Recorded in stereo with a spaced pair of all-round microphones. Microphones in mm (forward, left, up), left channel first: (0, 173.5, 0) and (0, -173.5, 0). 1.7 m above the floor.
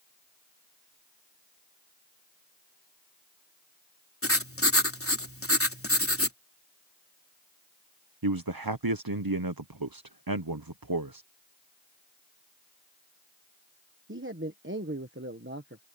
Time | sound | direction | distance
4.2 | writing | 40° left (ahead or behind) | ?
8.2 | a man speaking | 80° right | ?
14.1 | a man speaking | 35° right (ahead or behind) | ?